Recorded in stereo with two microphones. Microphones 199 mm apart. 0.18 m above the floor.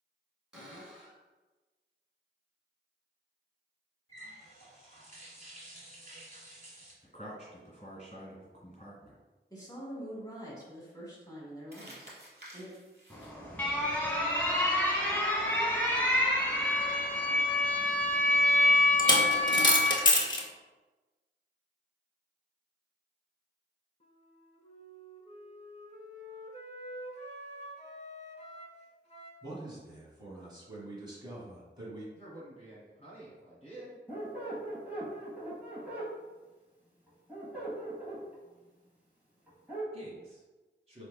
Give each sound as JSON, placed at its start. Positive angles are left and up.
{"t": 0.5, "sound": "a cupboard door", "side_deg": -5, "distance_m": 1.6}
{"t": 4.1, "sound": "a running tap", "side_deg": -45, "distance_m": 1.3}
{"t": 7.0, "sound": "a man speaking", "side_deg": 35, "distance_m": 1.9}
{"t": 9.5, "sound": "a woman speaking", "side_deg": 20, "distance_m": 1.1}
{"t": 11.7, "sound": "crumpling", "side_deg": -55, "distance_m": 1.4}
{"t": 13.1, "sound": "an alarm", "side_deg": 10, "distance_m": 0.9}
{"t": 19.0, "sound": "a dropped coin", "side_deg": 80, "distance_m": 0.7}
{"t": 24.0, "sound": "a flute", "side_deg": 35, "distance_m": 0.6}
{"t": 29.4, "sound": "a man speaking", "side_deg": -20, "distance_m": 1.6}
{"t": 32.1, "sound": "a man speaking", "side_deg": 30, "distance_m": 1.8}
{"t": 34.1, "sound": "a squeak", "side_deg": -5, "distance_m": 1.2}
{"t": 39.9, "sound": "a man speaking", "side_deg": -35, "distance_m": 1.2}